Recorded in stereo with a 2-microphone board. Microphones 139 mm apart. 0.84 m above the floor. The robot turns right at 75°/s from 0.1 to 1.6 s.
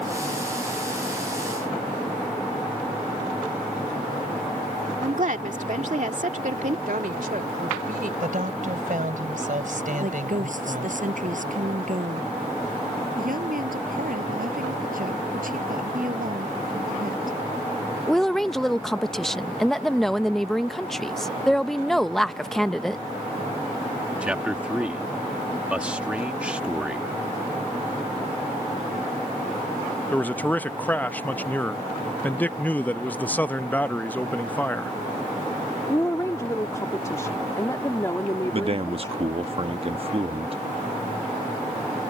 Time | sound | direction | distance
5.0 | a woman speaking | 60° right (ahead or behind) | ?
6.9 | a woman speaking | 75° right (ahead or behind) | ?
8.2 | a woman speaking | 65° right (ahead or behind) | ?
10.0 | a woman speaking | 60° right (ahead or behind) | ?
13.2 | a woman speaking | 70° right (ahead or behind) | ?
18.1 | a woman speaking | 5° left (ahead or behind) | ?
24.2 | a man speaking | 10° right (ahead or behind) | ?
30.1 | a man speaking | 15° left (ahead or behind) | ?
35.9 | a woman speaking | 20° left (ahead or behind) | ?
38.5 | a man speaking | 40° right (ahead or behind) | ?